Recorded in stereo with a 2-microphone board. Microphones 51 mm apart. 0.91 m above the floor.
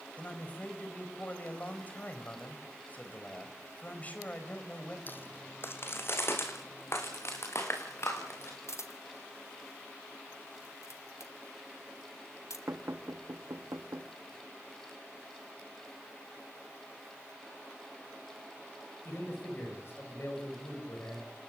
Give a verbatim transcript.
"Then I'm afraid you'll be poorly a long time, Mother," said the lad, "for I'm sure I don't know when." Even the figures of the elder group were there,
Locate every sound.
0.2 s a man speaking: 25° left (ahead or behind), 4 m
5.1 s footsteps: 40° left (ahead or behind), 1.8 m; by 8.6 s 55° left (ahead or behind), 5 m
8.7 s a camera shutter: 65° left (ahead or behind), 2.5 m
12.7 s knocking: 70° right (ahead or behind), 1.5 m
19.1 s a man speaking: 50° left (ahead or behind), 5.5 m